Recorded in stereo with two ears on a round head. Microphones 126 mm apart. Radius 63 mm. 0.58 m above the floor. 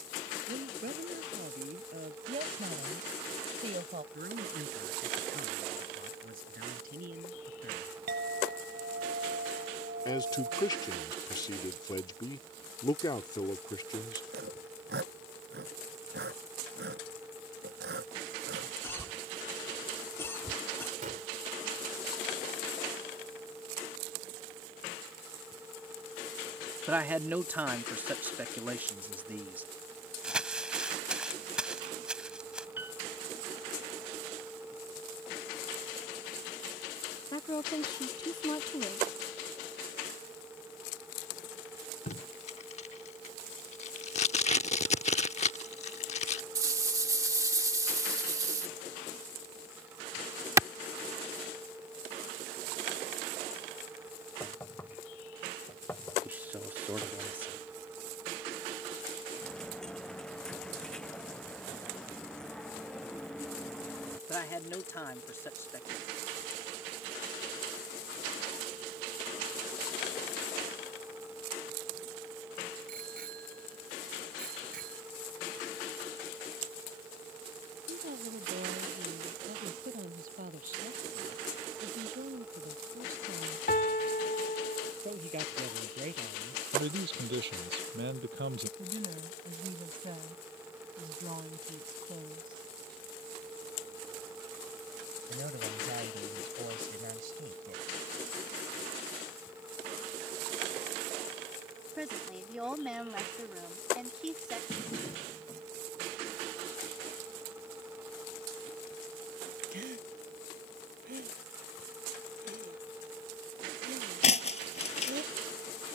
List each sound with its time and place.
0.5 s a woman speaking: 55° right (ahead or behind); by 2.2 s 60° right (ahead or behind)
2.3 s a woman speaking: 50° right (ahead or behind)
4.1 s a man speaking: 70° right (ahead or behind)
8.1 s a clink: 70° right (ahead or behind)
10.1 s a man speaking: 30° left (ahead or behind)
14.3 s sawing: 85° right
18.8 s a cough: 15° left (ahead or behind)
21.0 s a gunshot: 60° right (ahead or behind)
26.9 s a man speaking: 10° right (ahead or behind)
30.2 s crumpling: 5° right (ahead or behind)
32.8 s a piano: 15° right (ahead or behind)
37.3 s a woman speaking: 25° left (ahead or behind)
42.1 s tape being pulled: 50° left (ahead or behind)
46.5 s a rattle: 25° right (ahead or behind)
50.6 s a clap: 20° right (ahead or behind)
54.4 s knocking: 15° left (ahead or behind)
56.2 s a man speaking: 15° right (ahead or behind)
59.4 s a dropped coin: 5° left (ahead or behind)
64.3 s a man speaking: 20° left (ahead or behind)
72.9 s a bicycle bell: 65° right (ahead or behind)
77.9 s a woman speaking: 65° right (ahead or behind)
83.7 s a piano: 60° left (ahead or behind)
85.0 s a man speaking: 45° right (ahead or behind)
86.7 s a man speaking: 85° right
88.8 s a woman speaking: 35° right (ahead or behind)
95.3 s a man speaking: 60° right (ahead or behind)
102.0 s a woman speaking: 5° right (ahead or behind)
104.7 s a drawer: 25° left (ahead or behind)
109.7 s a gasp: 60° right (ahead or behind)
114.2 s breaking glass: 45° left (ahead or behind)